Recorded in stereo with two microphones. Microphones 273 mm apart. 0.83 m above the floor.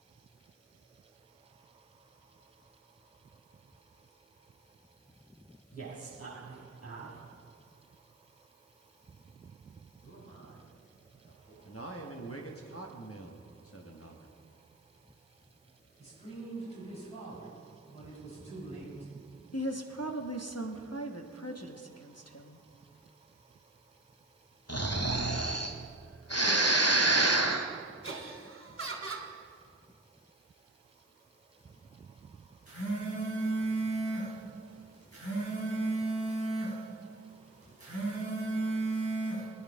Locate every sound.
5.7 s a man speaking: 65° left (ahead or behind), 7 m
10.0 s a man speaking: 50° left (ahead or behind), 6.5 m
11.7 s a man speaking: 55° left (ahead or behind), 1.2 m
16.0 s a man speaking: 25° left (ahead or behind), 6 m
19.5 s a woman speaking: 65° left (ahead or behind), 1.2 m
24.7 s snoring: 65° left (ahead or behind), 1.2 m
28.0 s laughter: 50° right (ahead or behind), 2.5 m
32.7 s a phone buzzing: 60° left (ahead or behind), 4.5 m